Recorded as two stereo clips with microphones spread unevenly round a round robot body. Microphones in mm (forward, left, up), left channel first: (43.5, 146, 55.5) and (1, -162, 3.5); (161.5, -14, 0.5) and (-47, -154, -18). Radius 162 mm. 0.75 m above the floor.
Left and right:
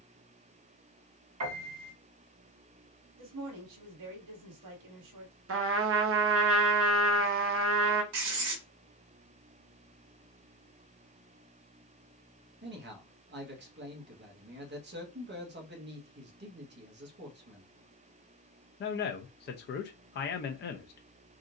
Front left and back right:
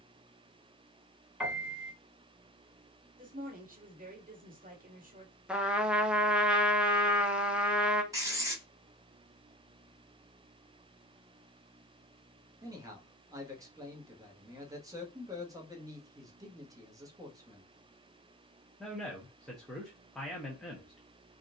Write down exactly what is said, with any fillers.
This morning, she was very businesslike in her short... Anyhow, I've explained to Vladimir that certain birds are beneath his dignity as a sportsman. No, no, said Scrooge. I am in earnest.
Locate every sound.
1.4 s a piano: 60° right, 2 m
3.2 s a woman speaking: 90° right, 2 m
5.5 s a trumpet: 60° right, 0.9 m
8.1 s writing: 70° right, 2 m
12.6 s a man speaking: 80° right, 1.4 m
18.8 s a man speaking: 125° left, 0.6 m